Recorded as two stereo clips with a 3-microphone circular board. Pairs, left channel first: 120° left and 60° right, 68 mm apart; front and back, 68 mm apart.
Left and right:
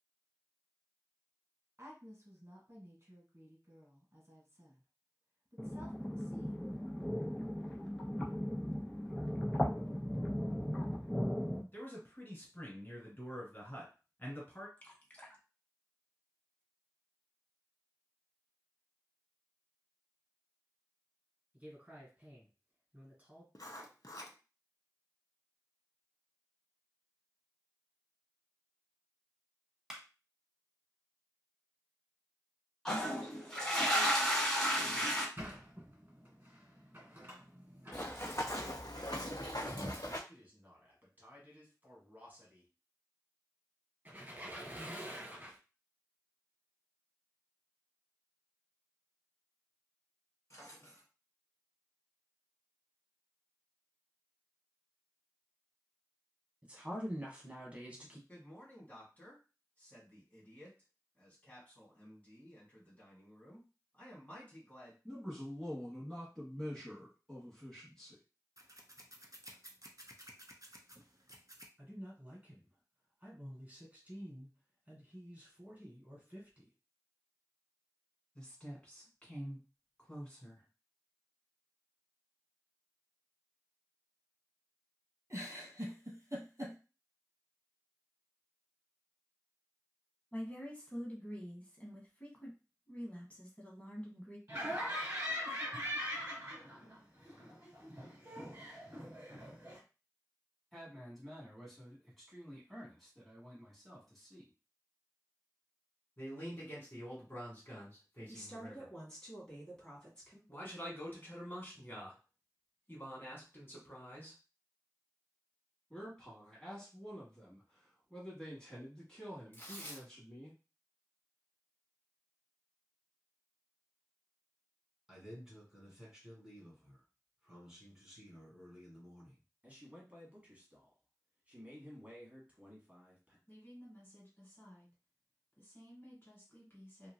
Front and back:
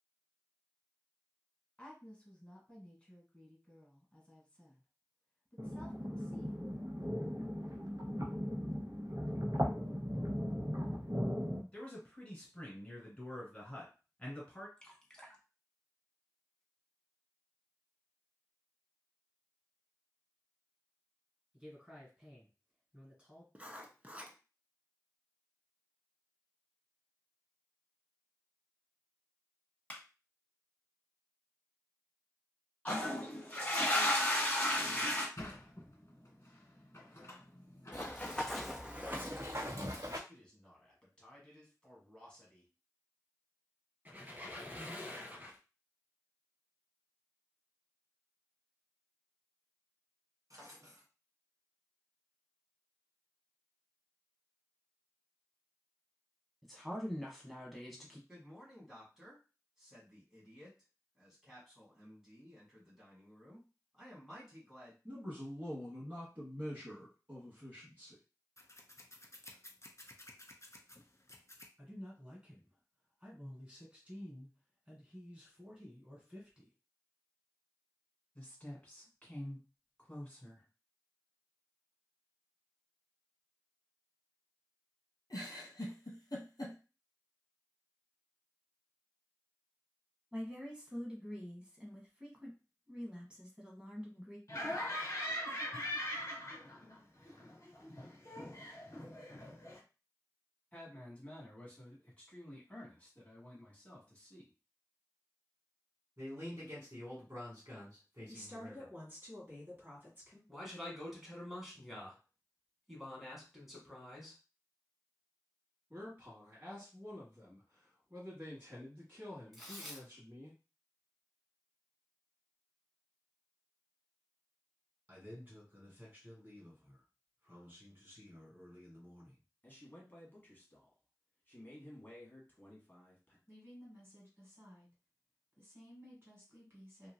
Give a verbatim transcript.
Agnes was not by nature a greedy girl, as I have said, but self-conceited. There was a pretty spring near the door of the hut, and the part... He gave a cry of pain, and when the tall... It is not appetite, it is ferocity. It's hard enough nowadays to keep... Good morning, Doctor, said the idiot, as Capsule M D entered the dining room. I am mighty glad... Numbers alone are not the measure of efficiency. I do not like him. I'm only sixteen, and he's forty or fifty. The steps came closer. By very slow degrees, and with frequent relapses that alarmed and great... Cabman's manner was so extremely earnest that I went myself to see. They leaned against the old bronze guns, facing He started at once to obey the prophet's command. Why should I go to Chermashnya? Ivan asked in surprise. Whereupon I asked one of them whether they intended to kill him. He answered me. I then took an affectionate leave of her, promising to see her early in the morning. As she went by a butcher's stall, she made him weigh her twenty-five pounds. Leaving the message aside, the same may justly be said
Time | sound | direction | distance
1.8 | a woman speaking | 70° right | 1.3 m
5.6 | breathing | 160° right | 0.8 m
11.7 | a man speaking | 65° left | 1.7 m
14.8 | dripping | 70° left | 0.7 m
21.5 | a man speaking | 115° right | 2 m
23.6 | writing | 115° left | 0.5 m
29.9 | a clap | 5° left | 0.8 m
32.9 | a toilet flushing | 50° left | 1.0 m
35.4 | a sliding door | 20° right | 2.0 m
37.9 | running footsteps | 60° left | 0.8 m
40.3 | a man speaking | 60° right | 1.5 m
44.0 | a squeak | 125° right | 1.8 m
50.5 | a drawer | 160° left | 1.7 m
56.6 | a woman speaking | 85° right | 1.1 m
58.3 | a man speaking | 105° left | 1.8 m
65.0 | a man speaking | 160° right | 1.2 m
68.6 | scissors | 40° right | 0.5 m
71.8 | a man speaking | 115° right | 1.8 m
78.3 | a woman speaking | 55° left | 2.0 m
85.3 | a giggle | 20° right | 1.4 m
90.3 | a woman speaking | 130° left | 1.0 m
94.5 | laughter | 10° right | 1.5 m
100.7 | a man speaking | 35° left | 1.5 m
106.2 | a man speaking | 155° left | 1.6 m
108.3 | a woman speaking | 175° right | 1.7 m
110.5 | a man speaking | 95° left | 1.4 m
115.9 | a man speaking | straight behind | 1.5 m
119.5 | tearing paper | 90° left | 0.9 m
125.1 | a man speaking | 135° right | 1.9 m
129.6 | a man speaking | 20° right | 1.1 m
133.5 | a woman speaking | 155° left | 1.9 m